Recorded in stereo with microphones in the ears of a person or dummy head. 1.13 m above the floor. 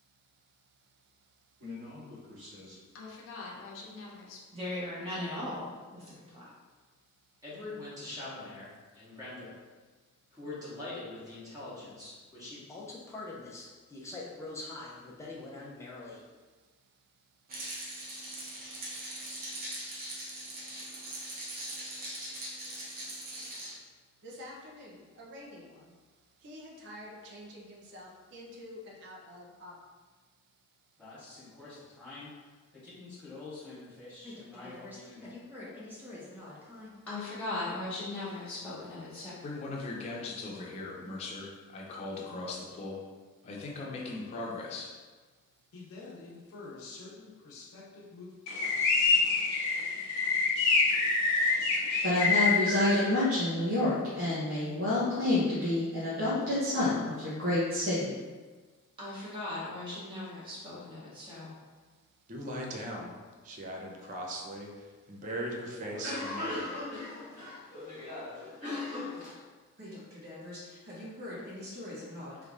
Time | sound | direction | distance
1.6 | a man speaking | 70° right (ahead or behind) | 2.0 m
3.0 | a woman speaking | 70° left (ahead or behind) | 0.9 m
4.5 | a woman speaking | 35° right (ahead or behind) | 1.0 m
7.4 | a man speaking | 20° right (ahead or behind) | 1.2 m
12.7 | a man speaking | 10° left (ahead or behind) | 0.6 m
17.5 | a rattle | 55° right (ahead or behind) | 0.9 m
24.2 | a woman speaking | 60° right (ahead or behind) | 0.7 m
31.0 | a man speaking | 10° right (ahead or behind) | 1.6 m
34.2 | a woman speaking | 10° right (ahead or behind) | 0.6 m
37.1 | a woman speaking | 10° left (ahead or behind) | 0.9 m
39.4 | a man speaking | 40° left (ahead or behind) | 0.8 m
45.7 | a man speaking | 75° left (ahead or behind) | 1.1 m
48.5 | a bird | 70° left (ahead or behind) | 0.7 m
52.0 | a woman speaking | 65° right (ahead or behind) | 0.8 m
59.0 | a woman speaking | 25° right (ahead or behind) | 1.2 m
62.3 | a man speaking | 40° right (ahead or behind) | 0.6 m
65.8 | a cough | 45° right (ahead or behind) | 1.4 m
69.8 | a woman speaking | 60° right (ahead or behind) | 1.4 m